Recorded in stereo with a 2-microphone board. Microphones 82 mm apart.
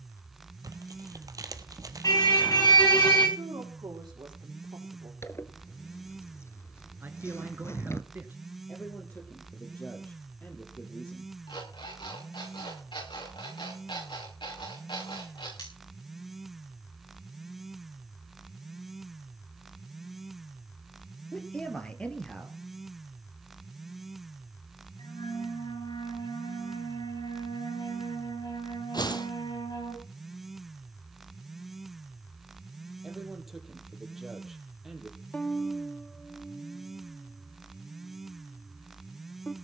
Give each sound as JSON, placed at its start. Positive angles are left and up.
{"t": 0.6, "sound": "tearing paper", "side_deg": -45, "distance_m": 1.5}
{"t": 2.0, "sound": "a car horn", "side_deg": 55, "distance_m": 5.0}
{"t": 3.4, "sound": "a woman speaking", "side_deg": -65, "distance_m": 4.0}
{"t": 5.2, "sound": "a zipper", "side_deg": 35, "distance_m": 0.8}
{"t": 7.0, "sound": "a man speaking", "side_deg": -25, "distance_m": 1.1}
{"t": 8.7, "sound": "a man speaking", "side_deg": 20, "distance_m": 2.5}
{"t": 11.5, "sound": "an alarm clock", "side_deg": 80, "distance_m": 7.0}
{"t": 15.6, "sound": "cutlery clinking", "side_deg": 65, "distance_m": 6.0}
{"t": 21.3, "sound": "a man speaking", "side_deg": 10, "distance_m": 1.7}
{"t": 25.0, "sound": "a flute", "side_deg": 65, "distance_m": 8.0}
{"t": 28.9, "sound": "a whoosh", "side_deg": 60, "distance_m": 1.0}
{"t": 33.0, "sound": "a man speaking", "side_deg": 0, "distance_m": 3.0}
{"t": 35.3, "sound": "a violin", "side_deg": 15, "distance_m": 1.2}